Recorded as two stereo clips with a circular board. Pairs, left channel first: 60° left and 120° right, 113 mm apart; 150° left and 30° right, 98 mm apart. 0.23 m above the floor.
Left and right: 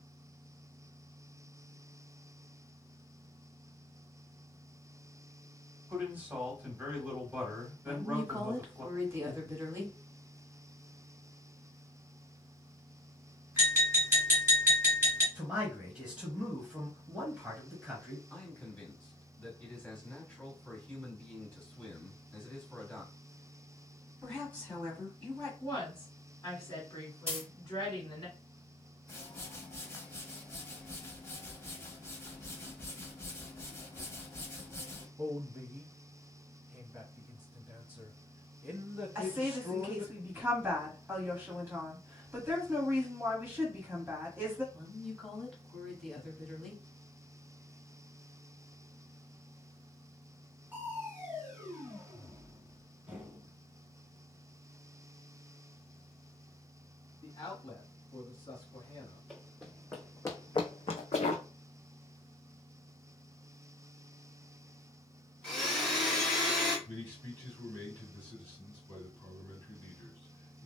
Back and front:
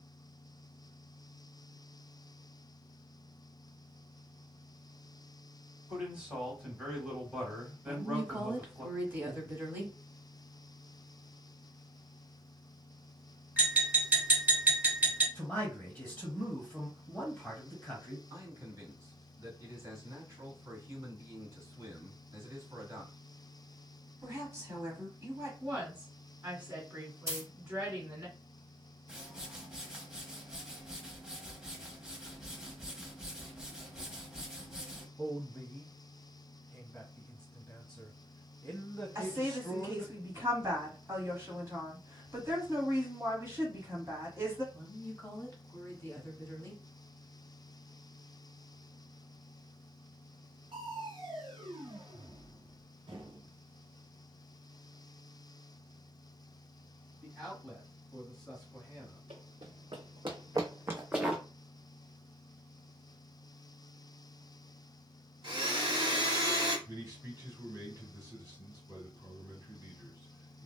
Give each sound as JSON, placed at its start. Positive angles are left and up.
{"t": 5.9, "sound": "a man speaking", "azimuth_deg": -80, "distance_m": 1.2}
{"t": 7.8, "sound": "a woman speaking", "azimuth_deg": -75, "distance_m": 1.1}
{"t": 13.6, "sound": "tapping", "azimuth_deg": -80, "distance_m": 1.6}
{"t": 15.3, "sound": "a man speaking", "azimuth_deg": 180, "distance_m": 1.6}
{"t": 18.3, "sound": "a man speaking", "azimuth_deg": -5, "distance_m": 1.8}
{"t": 24.2, "sound": "a woman speaking", "azimuth_deg": -5, "distance_m": 1.8}
{"t": 25.6, "sound": "a woman speaking", "azimuth_deg": 15, "distance_m": 1.4}
{"t": 27.3, "sound": "a dropped coin", "azimuth_deg": 25, "distance_m": 1.1}
{"t": 29.1, "sound": "a whoosh", "azimuth_deg": 45, "distance_m": 0.7}
{"t": 35.2, "sound": "a man speaking", "azimuth_deg": -155, "distance_m": 1.3}
{"t": 39.1, "sound": "a woman speaking", "azimuth_deg": -65, "distance_m": 1.4}
{"t": 44.7, "sound": "a woman speaking", "azimuth_deg": 145, "distance_m": 1.0}
{"t": 50.7, "sound": "crushing", "azimuth_deg": -45, "distance_m": 0.6}
{"t": 57.2, "sound": "a man speaking", "azimuth_deg": 65, "distance_m": 1.5}
{"t": 59.3, "sound": "running footsteps", "azimuth_deg": -30, "distance_m": 1.0}
{"t": 65.4, "sound": "a blender", "azimuth_deg": -25, "distance_m": 1.3}
{"t": 66.9, "sound": "a man speaking", "azimuth_deg": 5, "distance_m": 2.0}